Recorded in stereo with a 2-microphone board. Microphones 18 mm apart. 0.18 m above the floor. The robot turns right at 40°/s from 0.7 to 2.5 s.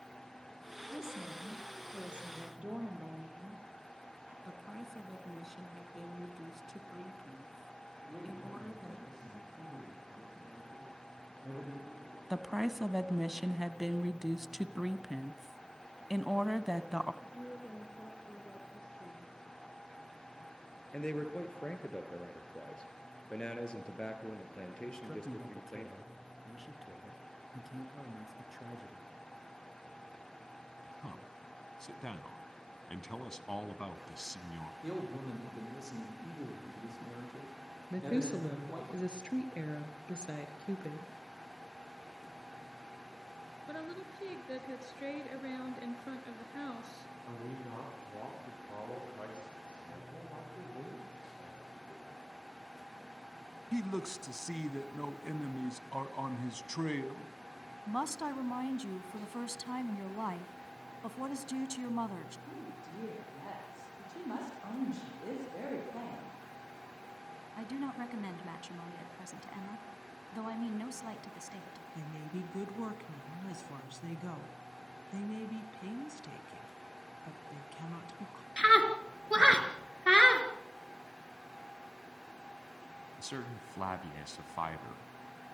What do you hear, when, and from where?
0.9 s a woman speaking: 155° right, 5 m; by 4.3 s 90° right, 5 m
4.5 s a woman speaking: 15° left (ahead or behind), 1.9 m
8.1 s a man speaking: 20° left (ahead or behind), 8 m
12.3 s a woman speaking: 15° right (ahead or behind), 1.1 m
17.2 s a woman speaking: 55° left (ahead or behind), 4 m
20.9 s a man speaking: 55° left (ahead or behind), 3 m
24.9 s a man speaking: 5° right (ahead or behind), 2.5 m
31.0 s a man speaking: 20° left (ahead or behind), 1.2 m
34.8 s a man speaking: 15° left (ahead or behind), 7 m
37.9 s a woman speaking: 50° left (ahead or behind), 2.5 m
43.7 s a woman speaking: 30° left (ahead or behind), 2.5 m
47.3 s a man speaking: 75° left (ahead or behind), 7.5 m
53.7 s a man speaking: 15° right (ahead or behind), 1.0 m
57.9 s a woman speaking: 5° left (ahead or behind), 1.1 m
62.5 s a woman speaking: 15° left (ahead or behind), 8.5 m
67.6 s a woman speaking: 25° right (ahead or behind), 1.5 m
72.0 s a woman speaking: 30° right (ahead or behind), 1.4 m
78.6 s a scream: 60° right (ahead or behind), 3 m
83.2 s a man speaking: 15° left (ahead or behind), 1.2 m